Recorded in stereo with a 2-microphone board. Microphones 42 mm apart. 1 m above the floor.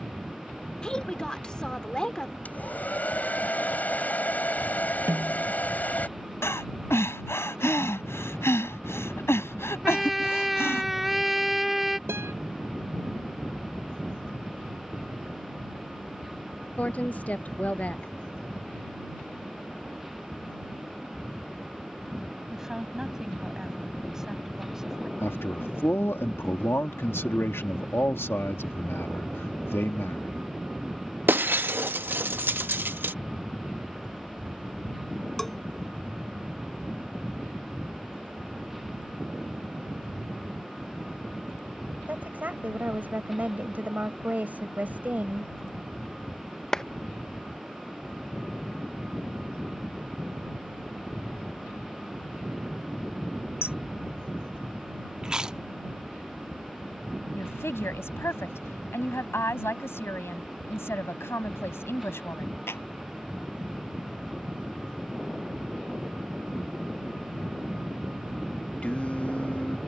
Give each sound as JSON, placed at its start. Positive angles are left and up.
{"t": 0.8, "sound": "a woman speaking", "side_deg": 20}
{"t": 2.5, "sound": "a hair dryer", "side_deg": 40}
{"t": 5.1, "sound": "a snare drum", "side_deg": -70}
{"t": 6.4, "sound": "breathing", "side_deg": 80}
{"t": 9.8, "sound": "a trumpet", "side_deg": -5}
{"t": 12.1, "sound": "a guitar", "side_deg": -90}
{"t": 16.8, "sound": "a woman speaking", "side_deg": 35}
{"t": 22.5, "sound": "a woman speaking", "side_deg": -10}
{"t": 25.2, "sound": "a man speaking", "side_deg": 70}
{"t": 31.3, "sound": "breaking glass", "side_deg": -55}
{"t": 35.4, "sound": "a bell", "side_deg": 5}
{"t": 42.1, "sound": "a woman speaking", "side_deg": -40}
{"t": 46.7, "sound": "a clap", "side_deg": 15}
{"t": 53.6, "sound": "hammering", "side_deg": 65}
{"t": 55.2, "sound": "chewing", "side_deg": -20}
{"t": 57.4, "sound": "a woman speaking", "side_deg": 75}
{"t": 62.7, "sound": "a clap", "side_deg": 70}
{"t": 68.8, "sound": "singing", "side_deg": 30}